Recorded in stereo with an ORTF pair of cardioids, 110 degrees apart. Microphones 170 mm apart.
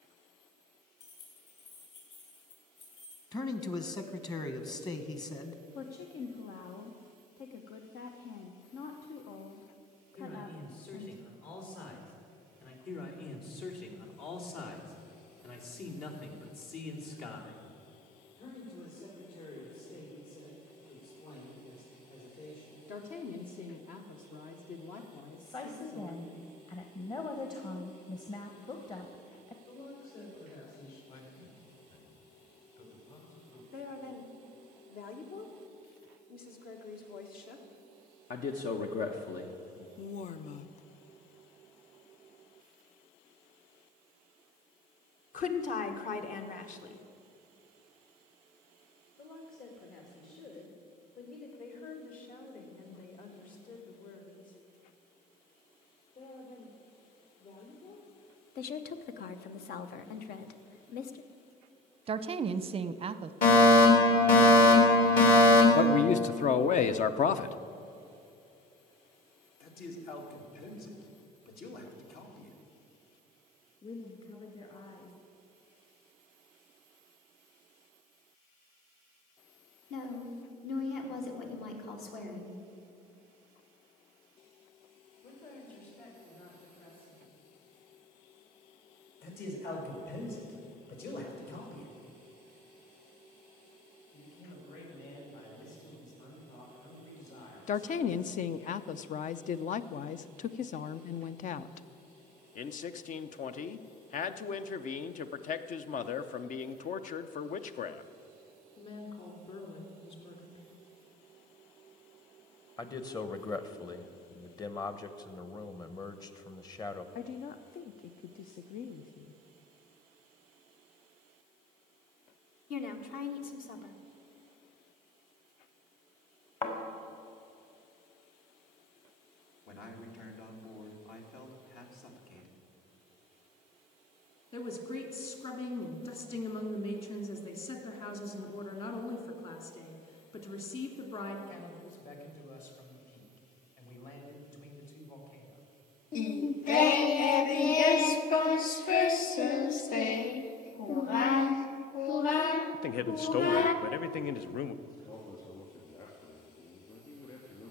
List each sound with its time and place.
1.0 s keys jangling: 45° left, 5 m
3.3 s a man speaking: 25° left, 1.4 m
5.8 s a woman speaking: 70° left, 1.0 m
10.2 s a man speaking: 65° left, 4.5 m
12.8 s a man speaking: 65° left, 3 m
18.4 s a man speaking: 65° left, 5 m
22.9 s a woman speaking: 50° left, 1.1 m
25.4 s a woman speaking: 25° left, 1.2 m
29.6 s a woman speaking: 55° left, 5 m
31.1 s a man speaking: 50° left, 4 m
33.7 s a woman speaking: 65° left, 2 m
38.3 s a man speaking: 55° left, 0.9 m
40.0 s a woman speaking: 45° left, 0.7 m
45.3 s a woman speaking: 50° left, 1.4 m
49.2 s a woman speaking: 50° left, 2 m
51.6 s a woman speaking: 55° left, 3 m
56.1 s a woman speaking: 40° left, 4.5 m
58.5 s a woman speaking: 65° left, 1.0 m
62.1 s a woman speaking: 35° right, 0.6 m
63.4 s a fire alarm: 60° left, 3.5 m
65.8 s a man speaking: 45° left, 0.7 m
69.6 s a man speaking: 65° left, 2.5 m
73.8 s a woman speaking: 35° left, 2.5 m
79.9 s a woman speaking: 65° left, 3 m
85.2 s a woman speaking: 55° left, 3 m
89.2 s a man speaking: 60° left, 5.5 m
94.1 s a man speaking: 50° left, 5.5 m
97.7 s a woman speaking: 50° left, 0.6 m
102.5 s a man speaking: 50° left, 0.7 m
108.8 s a woman speaking: 35° left, 3 m
112.8 s a man speaking: 25° left, 1.0 m
117.2 s a woman speaking: 55° left, 0.7 m
122.7 s a woman speaking: 55° left, 1.7 m
126.6 s a thud: 45° left, 2.5 m
129.7 s a man speaking: 65° left, 2.5 m
134.5 s a woman speaking: 35° left, 2.5 m
141.5 s a man speaking: 50° left, 3.5 m
146.1 s singing: 60° left, 0.9 m
152.7 s a man speaking: 65° left, 0.7 m
154.8 s a man speaking: 30° left, 2.5 m